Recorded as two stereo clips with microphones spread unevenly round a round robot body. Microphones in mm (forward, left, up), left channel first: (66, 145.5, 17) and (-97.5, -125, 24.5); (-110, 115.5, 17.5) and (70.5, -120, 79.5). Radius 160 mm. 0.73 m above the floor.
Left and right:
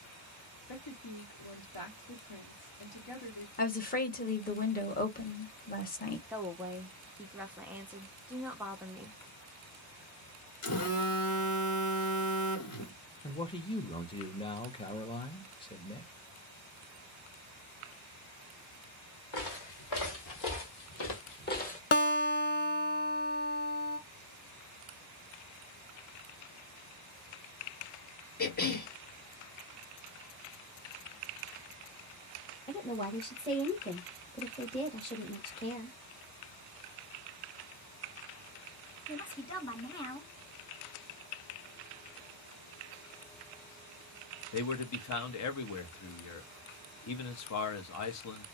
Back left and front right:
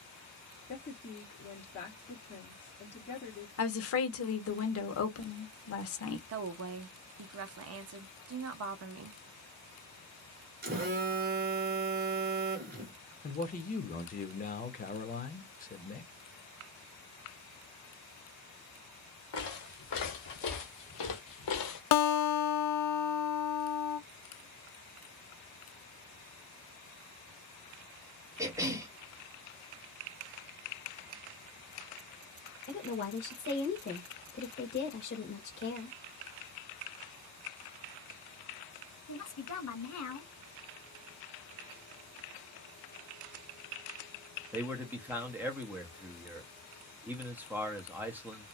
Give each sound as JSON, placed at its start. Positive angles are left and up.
{"t": 0.7, "sound": "a woman speaking", "azimuth_deg": 65, "distance_m": 1.1}
{"t": 3.6, "sound": "a woman speaking", "azimuth_deg": 115, "distance_m": 0.9}
{"t": 6.3, "sound": "a woman speaking", "azimuth_deg": -35, "distance_m": 0.5}
{"t": 10.6, "sound": "a phone buzzing", "azimuth_deg": 10, "distance_m": 1.1}
{"t": 13.2, "sound": "a man speaking", "azimuth_deg": 120, "distance_m": 0.8}
{"t": 19.3, "sound": "footsteps", "azimuth_deg": 80, "distance_m": 2.0}
{"t": 21.9, "sound": "a guitar", "azimuth_deg": 100, "distance_m": 0.5}
{"t": 28.4, "sound": "a cough", "azimuth_deg": 40, "distance_m": 1.0}
{"t": 32.7, "sound": "a woman speaking", "azimuth_deg": 125, "distance_m": 1.0}
{"t": 39.1, "sound": "a woman speaking", "azimuth_deg": 135, "distance_m": 1.7}
{"t": 44.5, "sound": "a man speaking", "azimuth_deg": 40, "distance_m": 0.7}